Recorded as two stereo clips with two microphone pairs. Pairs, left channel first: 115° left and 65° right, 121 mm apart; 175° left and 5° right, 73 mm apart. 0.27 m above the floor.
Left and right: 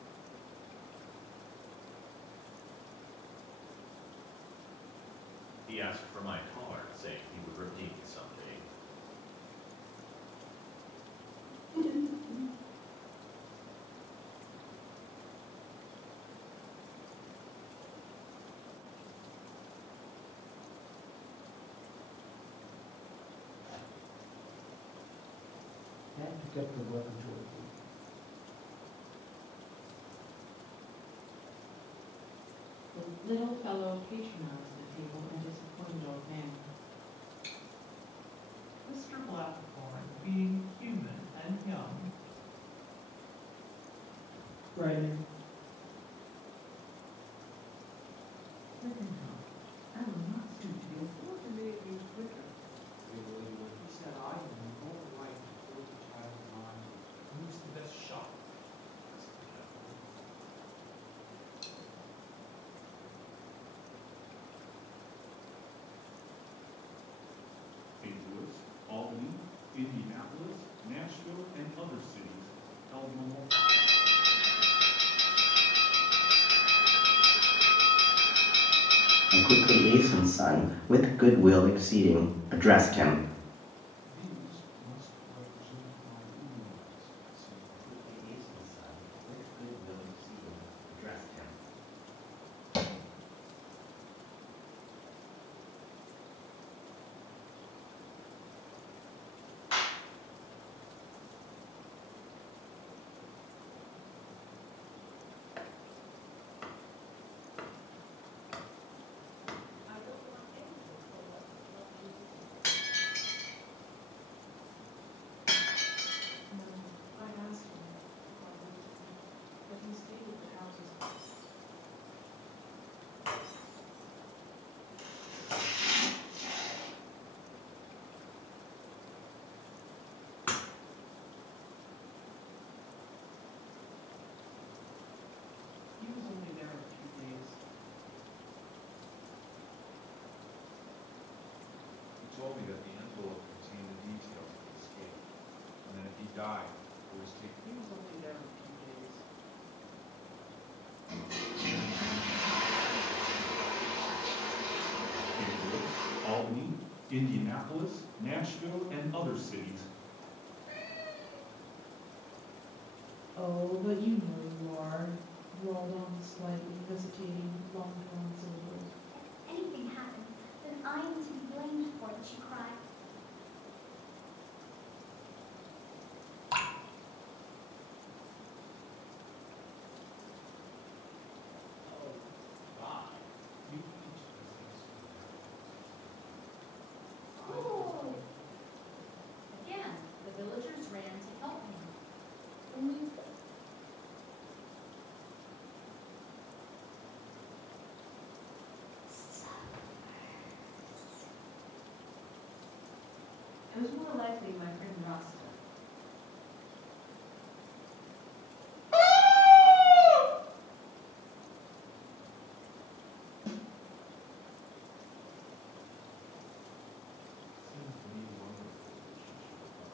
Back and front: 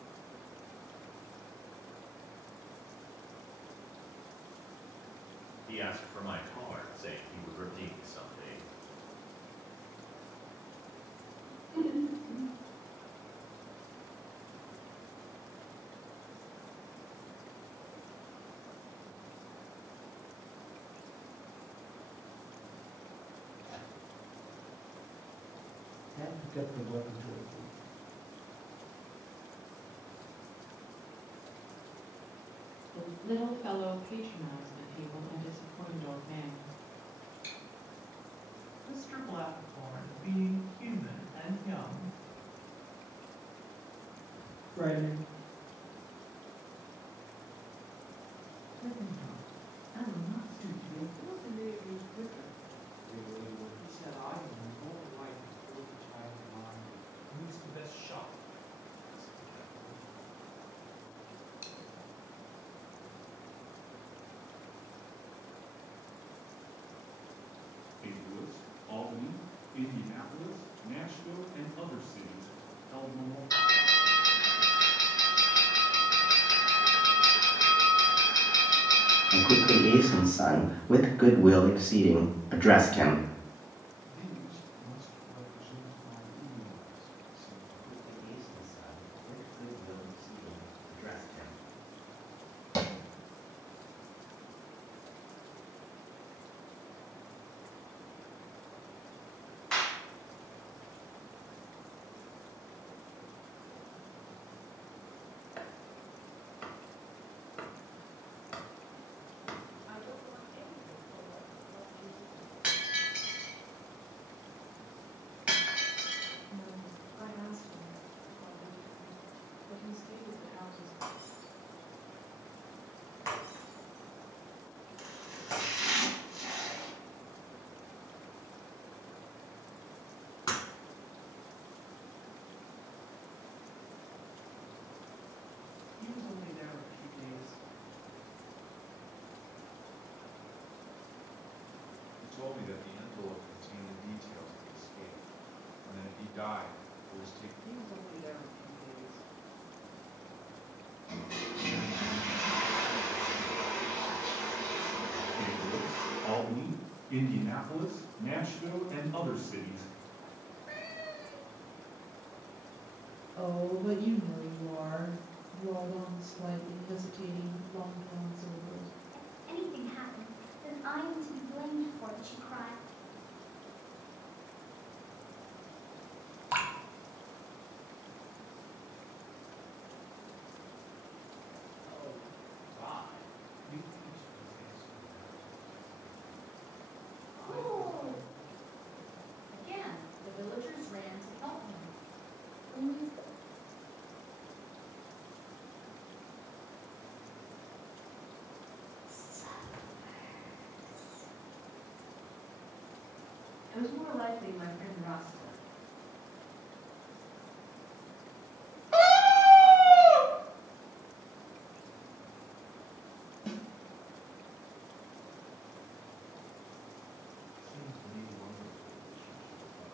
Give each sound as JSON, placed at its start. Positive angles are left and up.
{"t": 5.7, "sound": "a man speaking", "azimuth_deg": -155, "distance_m": 1.4}
{"t": 11.5, "sound": "laughter", "azimuth_deg": 105, "distance_m": 1.3}
{"t": 23.6, "sound": "a microwave", "azimuth_deg": 65, "distance_m": 1.5}
{"t": 26.1, "sound": "a man speaking", "azimuth_deg": 125, "distance_m": 1.7}
{"t": 32.9, "sound": "a woman speaking", "azimuth_deg": 105, "distance_m": 1.5}
{"t": 37.4, "sound": "chewing", "azimuth_deg": -25, "distance_m": 1.6}
{"t": 38.9, "sound": "a woman speaking", "azimuth_deg": 105, "distance_m": 1.7}
{"t": 42.3, "sound": "writing", "azimuth_deg": 120, "distance_m": 1.9}
{"t": 48.8, "sound": "a man speaking", "azimuth_deg": -140, "distance_m": 1.3}
{"t": 51.2, "sound": "a man speaking", "azimuth_deg": -120, "distance_m": 1.5}
{"t": 53.8, "sound": "a man speaking", "azimuth_deg": 155, "distance_m": 1.8}
{"t": 57.3, "sound": "a man speaking", "azimuth_deg": 170, "distance_m": 1.7}
{"t": 61.6, "sound": "a dropped coin", "azimuth_deg": 55, "distance_m": 0.7}
{"t": 68.0, "sound": "a man speaking", "azimuth_deg": -130, "distance_m": 1.5}
{"t": 73.5, "sound": "a bell", "azimuth_deg": 150, "distance_m": 0.7}
{"t": 79.3, "sound": "a man speaking", "azimuth_deg": -130, "distance_m": 1.0}
{"t": 84.0, "sound": "a man speaking", "azimuth_deg": -95, "distance_m": 1.3}
{"t": 87.7, "sound": "a man speaking", "azimuth_deg": 140, "distance_m": 1.1}
{"t": 92.8, "sound": "tapping", "azimuth_deg": 150, "distance_m": 0.9}
{"t": 99.7, "sound": "a clap", "azimuth_deg": 100, "distance_m": 1.4}
{"t": 105.6, "sound": "chopping", "azimuth_deg": -165, "distance_m": 0.7}
{"t": 109.9, "sound": "a woman speaking", "azimuth_deg": -55, "distance_m": 1.5}
{"t": 112.6, "sound": "breaking glass", "azimuth_deg": 60, "distance_m": 0.8}
{"t": 116.5, "sound": "a woman speaking", "azimuth_deg": -40, "distance_m": 1.2}
{"t": 121.0, "sound": "breaking glass", "azimuth_deg": 135, "distance_m": 1.9}
{"t": 125.0, "sound": "chopping", "azimuth_deg": -85, "distance_m": 1.2}
{"t": 130.5, "sound": "breaking glass", "azimuth_deg": -175, "distance_m": 1.0}
{"t": 136.0, "sound": "a woman speaking", "azimuth_deg": 155, "distance_m": 1.7}
{"t": 142.2, "sound": "a man speaking", "azimuth_deg": -125, "distance_m": 1.0}
{"t": 147.6, "sound": "a woman speaking", "azimuth_deg": -170, "distance_m": 1.0}
{"t": 151.1, "sound": "a toilet flushing", "azimuth_deg": -125, "distance_m": 2.0}
{"t": 155.4, "sound": "a man speaking", "azimuth_deg": -170, "distance_m": 1.1}
{"t": 160.4, "sound": "a cat meowing", "azimuth_deg": 95, "distance_m": 1.9}
{"t": 163.4, "sound": "a woman speaking", "azimuth_deg": 50, "distance_m": 1.4}
{"t": 169.1, "sound": "a woman speaking", "azimuth_deg": -30, "distance_m": 1.5}
{"t": 176.5, "sound": "dripping", "azimuth_deg": -50, "distance_m": 0.5}
{"t": 181.8, "sound": "a man speaking", "azimuth_deg": 145, "distance_m": 1.8}
{"t": 183.7, "sound": "a man speaking", "azimuth_deg": 160, "distance_m": 1.6}
{"t": 187.4, "sound": "a woman speaking", "azimuth_deg": 45, "distance_m": 1.5}
{"t": 193.2, "sound": "a pop", "azimuth_deg": 40, "distance_m": 0.8}
{"t": 199.1, "sound": "whispering", "azimuth_deg": 110, "distance_m": 1.5}
{"t": 203.7, "sound": "a woman speaking", "azimuth_deg": 110, "distance_m": 1.8}
{"t": 208.9, "sound": "a scream", "azimuth_deg": 65, "distance_m": 1.4}
{"t": 213.5, "sound": "a snare drum", "azimuth_deg": -110, "distance_m": 0.5}
{"t": 217.6, "sound": "a man speaking", "azimuth_deg": 120, "distance_m": 1.3}